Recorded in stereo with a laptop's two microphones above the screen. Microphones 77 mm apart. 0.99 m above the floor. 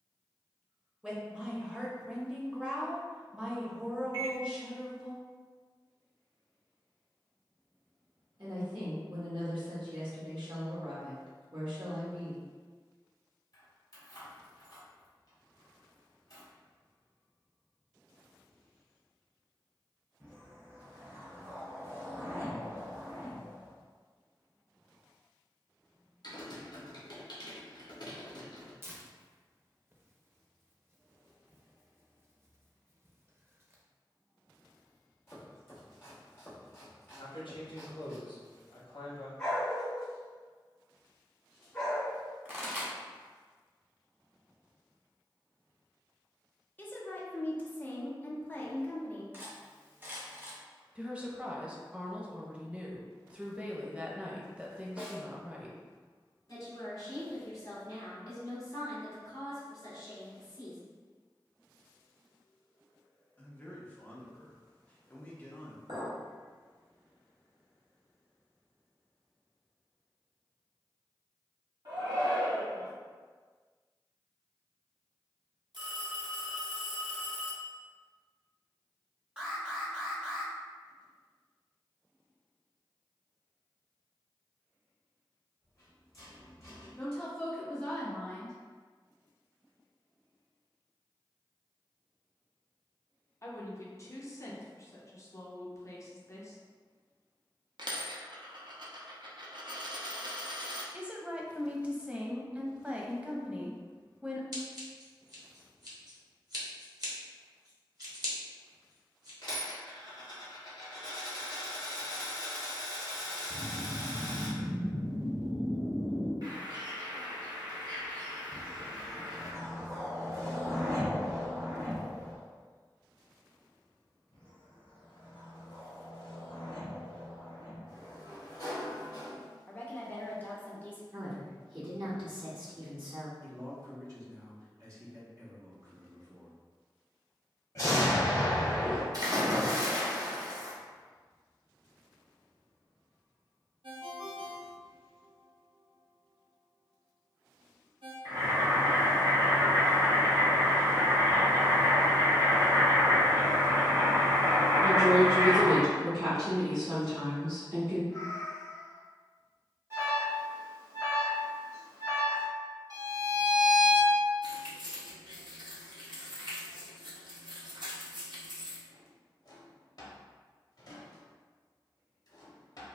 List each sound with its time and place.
1.0 s a woman speaking: 10° right (ahead or behind), 0.8 m
4.1 s a microwave: 80° right, 1.8 m
8.4 s a woman speaking: 70° right (ahead or behind), 1.4 m
13.5 s keys jangling: 50° left (ahead or behind), 1.2 m
20.2 s a whoosh: 30° right (ahead or behind), 0.6 m
26.2 s typing on a keyboard: 60° left (ahead or behind), 0.8 m
28.8 s tearing paper: 30° right (ahead or behind), 0.6 m
35.3 s chopping: 30° left (ahead or behind), 1.1 m
37.2 s a man speaking: 75° left (ahead or behind), 1.0 m
39.4 s a dog barking: 10° left (ahead or behind), 1.1 m
42.5 s a pop: 20° right (ahead or behind), 1.0 m
46.8 s a woman speaking: 25° left (ahead or behind), 0.6 m
49.3 s cutlery clinking: 25° right (ahead or behind), 0.6 m
51.0 s a woman speaking: 15° right (ahead or behind), 0.7 m
55.0 s a snare drum: 10° right (ahead or behind), 0.6 m
56.5 s a woman speaking: 40° left (ahead or behind), 1.8 m
63.4 s a man speaking: 20° left (ahead or behind), 0.6 m
65.9 s a clink: 85° right, 1.8 m
71.8 s a shout: 45° right (ahead or behind), 1.0 m
75.7 s a phone ringing: 70° right (ahead or behind), 1.0 m
79.4 s an alarm: 10° right (ahead or behind), 0.9 m
85.6 s a rattle: 40° left (ahead or behind), 1.5 m
87.0 s a woman speaking: 10° left (ahead or behind), 0.9 m
93.4 s a woman speaking: 40° left (ahead or behind), 0.7 m
97.8 s a dropped coin: 65° right (ahead or behind), 0.6 m
100.9 s a woman speaking: 15° right (ahead or behind), 0.7 m
104.5 s scissors: 60° right (ahead or behind), 1.3 m
109.4 s a dropped coin: 60° left (ahead or behind), 1.5 m
113.5 s a whoosh: 60° right (ahead or behind), 0.8 m
116.4 s a bird: 55° right (ahead or behind), 0.7 m
118.5 s a whoosh: 40° right (ahead or behind), 0.8 m
124.3 s a whoosh: 75° left (ahead or behind), 1.1 m
127.9 s a sliding door: 45° left (ahead or behind), 2.0 m
129.7 s a woman speaking: 20° left (ahead or behind), 0.6 m
131.1 s a woman speaking: 70° right (ahead or behind), 1.9 m
133.4 s a man speaking: 45° right (ahead or behind), 0.9 m
137.8 s an explosion: 40° left (ahead or behind), 1.2 m
139.1 s a splash: 50° right (ahead or behind), 0.7 m
143.8 s a ringtone: 80° right, 0.7 m
148.2 s boiling: 55° right (ahead or behind), 1.1 m
154.8 s a woman speaking: 40° right (ahead or behind), 1.0 m
158.1 s a cat meowing: 40° left (ahead or behind), 0.6 m
159.9 s an alarm: 30° right (ahead or behind), 0.8 m
162.9 s a violin: 45° right (ahead or behind), 0.9 m
164.4 s keys jangling: 65° right (ahead or behind), 0.9 m
168.9 s a drawer: 50° left (ahead or behind), 0.9 m